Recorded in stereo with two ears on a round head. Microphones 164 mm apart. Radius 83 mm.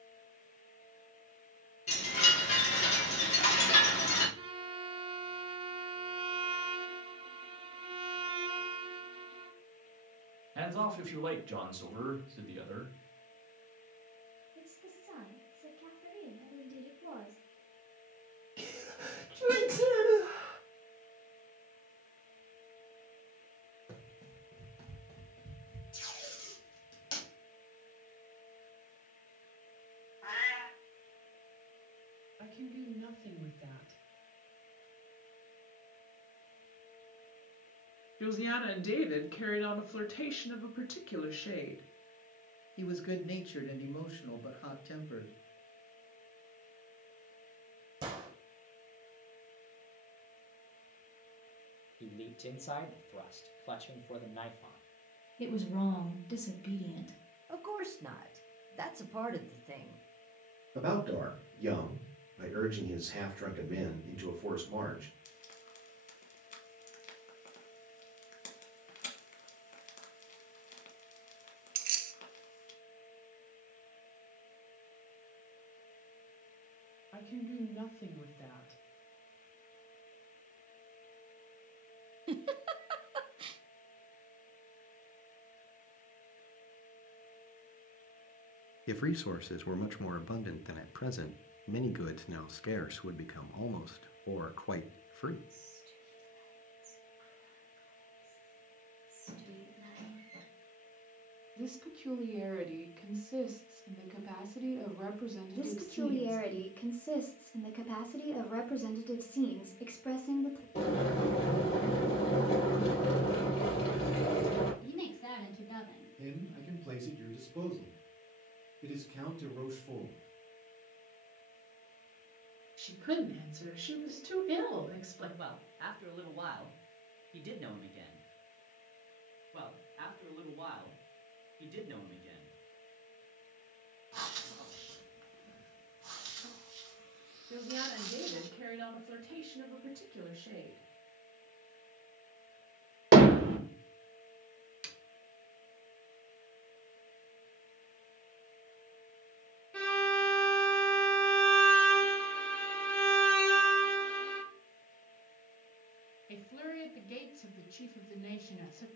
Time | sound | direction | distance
1.9 | a chime | 40° left (ahead or behind) | 3 m
4.4 | a violin | 30° right (ahead or behind) | 0.6 m
10.6 | a man speaking | 75° right (ahead or behind) | 3 m
14.6 | a woman speaking | 40° right (ahead or behind) | 3.5 m
18.6 | a sneeze | 25° right (ahead or behind) | 1.7 m
23.9 | running footsteps | 15° right (ahead or behind) | 4 m
25.9 | tape being pulled | 25° left (ahead or behind) | 2.5 m
30.2 | a cat meowing | 15° left (ahead or behind) | 4 m
32.4 | a woman speaking | 45° right (ahead or behind) | 5 m
38.2 | a woman speaking | 80° left | 1.7 m
42.8 | a man speaking | 80° left | 1.4 m
48.0 | a gunshot | 25° right (ahead or behind) | 1.9 m
52.0 | a man speaking | 35° left (ahead or behind) | 1.2 m
55.4 | a woman speaking | 35° left (ahead or behind) | 2.5 m
57.5 | a woman speaking | 15° right (ahead or behind) | 1.2 m
60.8 | a man speaking | 45° right (ahead or behind) | 2 m
65.2 | frying | 50° left (ahead or behind) | 1.3 m
71.8 | keys jangling | 55° right (ahead or behind) | 0.8 m
77.1 | a woman speaking | 15° left (ahead or behind) | 1.8 m
82.3 | a giggle | 30° right (ahead or behind) | 0.6 m
88.9 | a man speaking | 80° left | 0.6 m
95.5 | whispering | 30° right (ahead or behind) | 3.5 m
99.3 | a squeak | 40° right (ahead or behind) | 3.5 m
101.6 | a woman speaking | 5° right (ahead or behind) | 2 m
105.5 | a woman speaking | 10° left (ahead or behind) | 2.0 m
110.8 | boiling | 35° left (ahead or behind) | 4 m
114.8 | a woman speaking | 30° left (ahead or behind) | 4.5 m
116.2 | a man speaking | 20° right (ahead or behind) | 2.5 m
122.8 | a woman speaking | 60° right (ahead or behind) | 3.5 m
125.4 | a man speaking | 60° right (ahead or behind) | 1.8 m
129.5 | a man speaking | 70° right (ahead or behind) | 2.5 m
134.1 | breathing | 80° right | 1.4 m
137.5 | a woman speaking | 85° right | 2 m
143.1 | hammering | 65° right (ahead or behind) | 3 m
144.8 | a snare drum | 5° right (ahead or behind) | 0.7 m
149.7 | a violin | 5° left (ahead or behind) | 1.5 m
156.3 | a woman speaking | 60° left (ahead or behind) | 1.5 m